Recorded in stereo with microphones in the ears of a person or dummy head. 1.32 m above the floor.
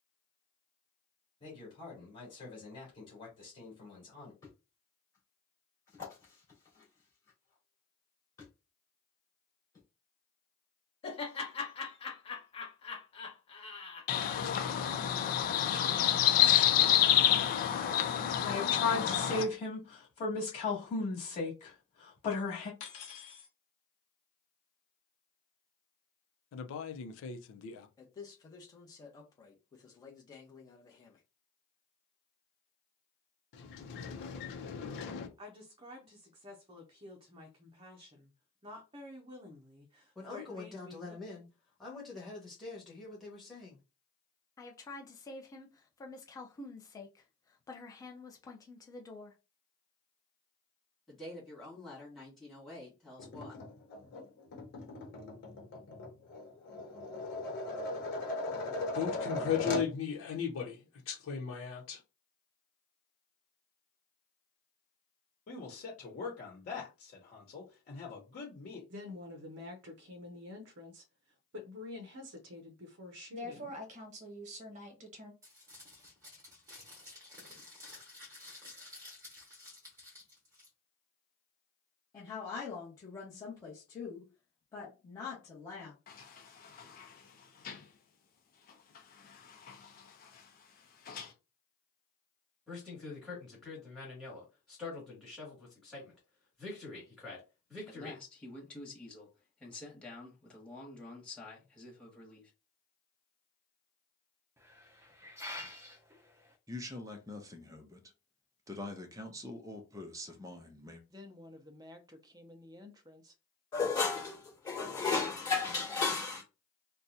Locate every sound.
1.4 s a man speaking: 25° left (ahead or behind), 2.5 m
4.4 s a thud: 20° left (ahead or behind), 2.5 m
11.0 s laughter: 30° left (ahead or behind), 1.3 m
14.1 s a bird: 50° left (ahead or behind), 0.6 m
18.4 s a woman speaking: 30° left (ahead or behind), 2.5 m
22.8 s cutlery clinking: 40° left (ahead or behind), 0.9 m
26.5 s a man speaking: 75° left (ahead or behind), 0.6 m
28.0 s a man speaking: 15° left (ahead or behind), 0.9 m
33.5 s a sliding door: 65° left (ahead or behind), 0.7 m
35.4 s a woman speaking: 30° right (ahead or behind), 0.6 m
40.1 s a man speaking: centre (ahead or behind), 1.4 m
44.6 s a woman speaking: 15° left (ahead or behind), 0.7 m
51.1 s a woman speaking: centre (ahead or behind), 2 m
53.2 s tapping: 60° left (ahead or behind), 1.2 m
59.0 s a man speaking: 65° left (ahead or behind), 0.9 m
65.5 s a man speaking: 45° left (ahead or behind), 1.0 m
68.9 s a woman speaking: 75° right (ahead or behind), 0.6 m
73.3 s a woman speaking: 40° right (ahead or behind), 1.2 m
75.4 s crumpling: 15° right (ahead or behind), 1.0 m
82.1 s a woman speaking: 15° left (ahead or behind), 1.1 m
86.1 s a sliding door: 45° left (ahead or behind), 0.7 m
92.7 s a man speaking: centre (ahead or behind), 2.5 m
97.9 s a man speaking: 5° left (ahead or behind), 1.2 m
104.6 s a hiss: 15° right (ahead or behind), 0.6 m
106.7 s a man speaking: 20° right (ahead or behind), 0.5 m
111.1 s a woman speaking: 25° right (ahead or behind), 0.6 m
113.7 s dishes clattering: 20° left (ahead or behind), 2 m